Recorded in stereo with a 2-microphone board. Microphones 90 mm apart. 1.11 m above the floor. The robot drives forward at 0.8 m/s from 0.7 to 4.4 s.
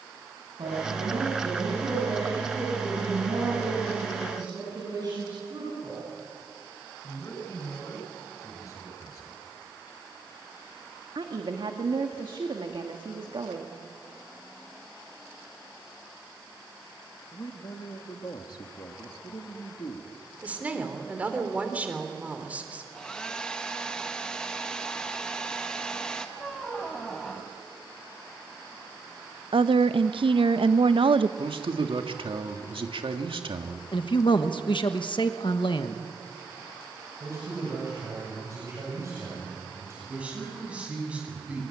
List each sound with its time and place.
0.6 s a woman speaking: 65° right (ahead or behind), 7 m; by 6.0 s 50° right (ahead or behind), 9 m
7.0 s a man speaking: 35° left (ahead or behind), 10 m
11.2 s a woman speaking: 65° right (ahead or behind), 1.6 m
17.3 s a man speaking: 55° left (ahead or behind), 2 m
20.4 s a woman speaking: 15° right (ahead or behind), 3 m
22.9 s a hair dryer: 10° left (ahead or behind), 1.4 m
26.4 s a squeak: 5° left (ahead or behind), 2.5 m
29.5 s a woman speaking: 80° right, 0.8 m
31.4 s a man speaking: 80° right, 1.8 m
33.9 s a man speaking: 65° left (ahead or behind), 1.4 m
37.2 s a man speaking: 35° right (ahead or behind), 7 m
40.1 s a man speaking: 15° right (ahead or behind), 8 m